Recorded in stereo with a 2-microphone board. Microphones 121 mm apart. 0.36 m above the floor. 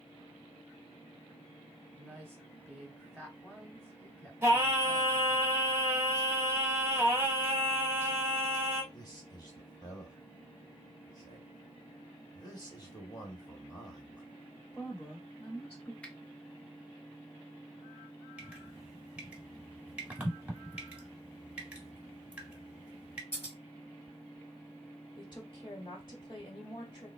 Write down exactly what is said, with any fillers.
Nice big fat ones. Ah! This is the fella. This is the one for mine. Barbara, I must be. They took care not to play any more tricks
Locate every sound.
2.0 s a woman speaking: 5° left (ahead or behind), 1.1 m
4.4 s singing: 15° right (ahead or behind), 0.8 m
8.9 s a man speaking: 35° left (ahead or behind), 1.3 m
14.7 s a woman speaking: 20° left (ahead or behind), 1.2 m
16.0 s a finger snap: 10° left (ahead or behind), 0.7 m
18.4 s dripping: 10° right (ahead or behind), 0.8 m
23.3 s scissors: 60° left (ahead or behind), 1.5 m
25.2 s a woman speaking: 40° left (ahead or behind), 1.4 m